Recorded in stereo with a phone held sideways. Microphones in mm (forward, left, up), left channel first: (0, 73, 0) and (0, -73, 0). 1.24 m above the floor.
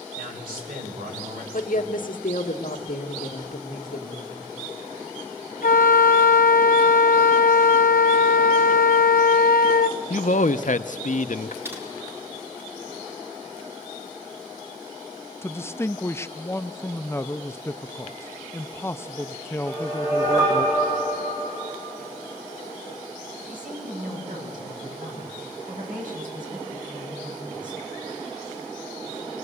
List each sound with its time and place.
0.2 s a man speaking: 75° right (ahead or behind), 4 m
1.5 s a woman speaking: 70° left (ahead or behind), 1.7 m
5.6 s a flute: 80° left, 0.6 m
10.1 s a man speaking: 60° left (ahead or behind), 0.5 m
11.7 s typing on a keyboard: 15° right (ahead or behind), 4.5 m
15.4 s a man speaking: 20° left (ahead or behind), 0.5 m
19.7 s a whoosh: 20° right (ahead or behind), 8 m
23.5 s a woman speaking: 70° right (ahead or behind), 7.5 m